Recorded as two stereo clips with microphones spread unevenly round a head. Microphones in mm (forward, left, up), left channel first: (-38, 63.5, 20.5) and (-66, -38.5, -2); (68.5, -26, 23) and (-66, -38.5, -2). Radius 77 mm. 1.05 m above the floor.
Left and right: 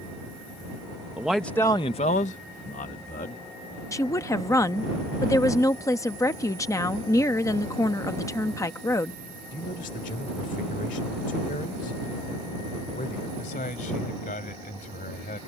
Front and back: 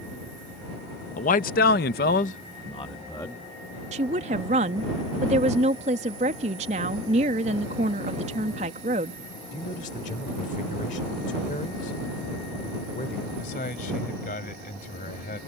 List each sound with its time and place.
1.2 s a man speaking: 30° right; by 3.4 s 80° left
3.9 s a woman speaking: 135° left
9.5 s a man speaking: 55° left
13.4 s a man speaking: 45° left